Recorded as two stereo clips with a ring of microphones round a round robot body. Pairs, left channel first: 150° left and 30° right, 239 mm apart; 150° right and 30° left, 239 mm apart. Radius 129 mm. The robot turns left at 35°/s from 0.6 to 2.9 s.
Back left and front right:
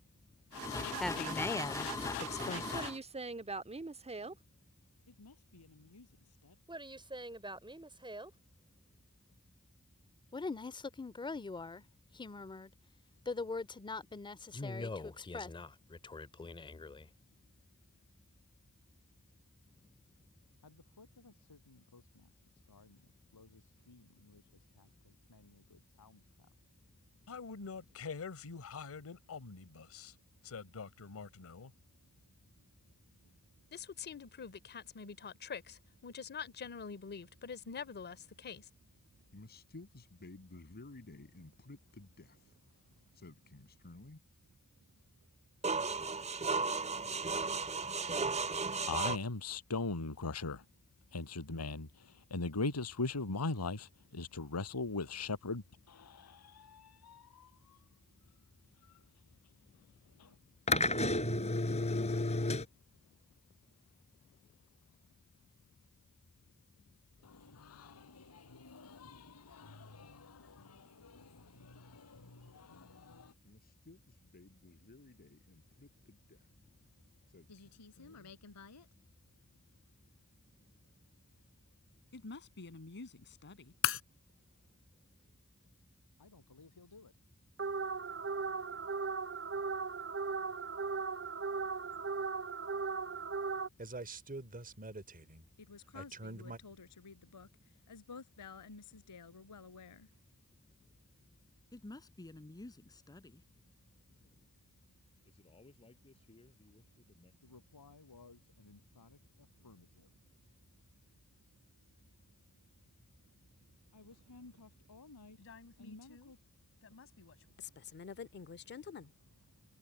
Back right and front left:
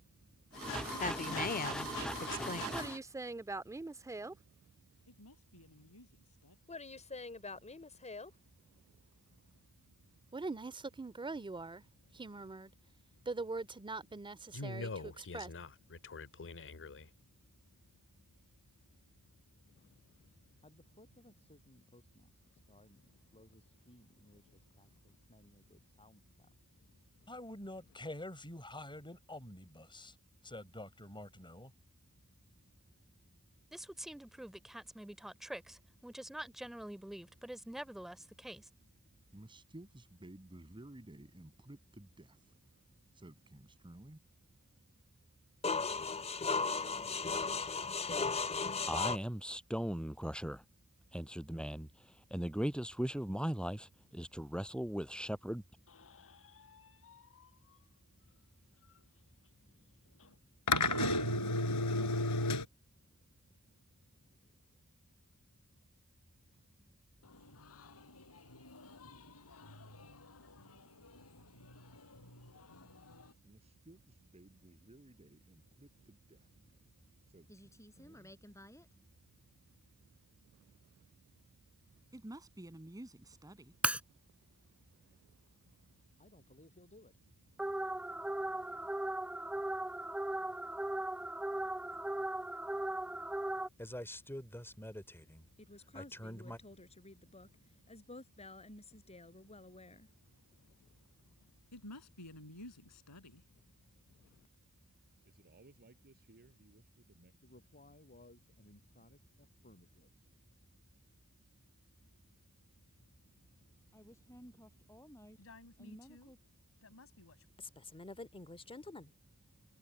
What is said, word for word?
A man exclaimed. What are you saying about me, Miss Hale? It must be an amusing study. What are you saying about me, Miss Hale? What a nice-looking girl you are, he murmured, though the words had not been necessary you know to express. He is not, retorted Polina angrily. At the foot of a certain postmaster's garden flows a stream in which has captured many a good Salmscout. I would not care if you hired an omnibus, said Doctor Martineau. This would seem to prove that cats may be taught tricks, which is not generally believed, but is nevertheless the case. You must steal this babe this very day and put it to death, said the king sternly. I am Stone Crusher, answered the man, and the greatest wish of my life is to wrestle with Shepherd. Steal this babe this very day and put it to death. Said Did you tease him or make him buy it? It must be an amusing study. I don't believe he'll do it. As I stood thus meditating, it was Crosby I turned who had my told her to read the book, as both Belle and Missus Dale were well aware. It must be an amusing study. Is it always like this here? He whispered to Meg. The reply was an emphatic affirmative. I was handcuffed all night. To dine with me too? That must be what she... A specimen of an English gentleman.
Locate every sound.
1.0 s a woman speaking: 120° right; by 2.6 s straight behind
2.7 s a woman speaking: 25° right; by 4.4 s 30° right
5.1 s a woman speaking: straight behind
6.7 s a woman speaking: 95° right
10.3 s a woman speaking: 90° left
14.5 s a man speaking: 145° right
20.6 s a man speaking: 145° left
27.3 s a man speaking: 140° left
33.7 s a woman speaking: 120° left
39.3 s a man speaking: 100° left
45.6 s dishes clattering: 90° right
48.9 s a man speaking: 125° left
55.9 s a squeak: 175° left
60.7 s a drill: 145° right
67.2 s singing: straight behind
73.4 s a man speaking: 95° left
77.5 s a woman speaking: 130° left
82.1 s a woman speaking: 105° left
83.8 s breaking glass: 115° left
86.2 s a man speaking: 145° left
87.6 s an alarm: 55° right
93.8 s a man speaking: 70° right
95.6 s a woman speaking: 145° left
101.7 s a woman speaking: 135° right
105.2 s a man speaking: 80° left
107.4 s a man speaking: 155° left
113.9 s a woman speaking: 130° left
115.4 s a woman speaking: straight behind
117.6 s a woman speaking: 150° left